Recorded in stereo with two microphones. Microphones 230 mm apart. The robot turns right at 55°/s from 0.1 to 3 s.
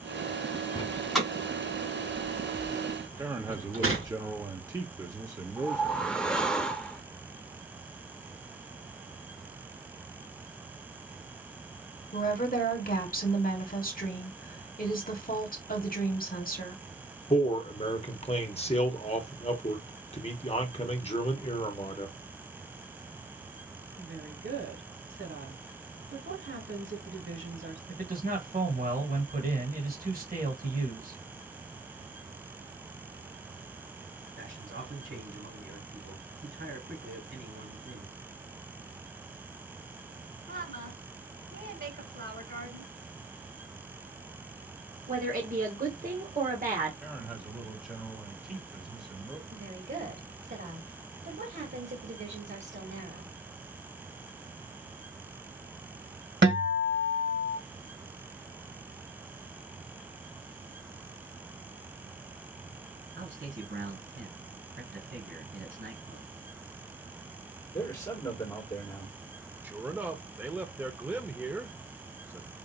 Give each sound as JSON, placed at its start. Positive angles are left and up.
{"t": 0.8, "sound": "a door slam", "side_deg": 20, "distance_m": 2.0}
{"t": 3.2, "sound": "a man speaking", "side_deg": -15, "distance_m": 0.9}
{"t": 5.6, "sound": "a whoosh", "side_deg": 5, "distance_m": 0.7}
{"t": 12.1, "sound": "a woman speaking", "side_deg": 40, "distance_m": 1.3}
{"t": 17.3, "sound": "a man speaking", "side_deg": 30, "distance_m": 0.9}
{"t": 24.0, "sound": "a woman speaking", "side_deg": -65, "distance_m": 2.5}
{"t": 27.9, "sound": "a man speaking", "side_deg": -45, "distance_m": 2.0}
{"t": 34.4, "sound": "a man speaking", "side_deg": -70, "distance_m": 3.0}
{"t": 40.5, "sound": "a woman speaking", "side_deg": -55, "distance_m": 3.0}
{"t": 45.1, "sound": "a woman speaking", "side_deg": -40, "distance_m": 1.6}
{"t": 47.0, "sound": "a man speaking", "side_deg": -5, "distance_m": 1.7}
{"t": 49.5, "sound": "a woman speaking", "side_deg": -55, "distance_m": 2.5}
{"t": 56.4, "sound": "a guitar", "side_deg": -55, "distance_m": 1.7}
{"t": 63.2, "sound": "a man speaking", "side_deg": -65, "distance_m": 3.0}
{"t": 67.7, "sound": "a man speaking", "side_deg": 15, "distance_m": 1.5}
{"t": 69.6, "sound": "a man speaking", "side_deg": -10, "distance_m": 0.9}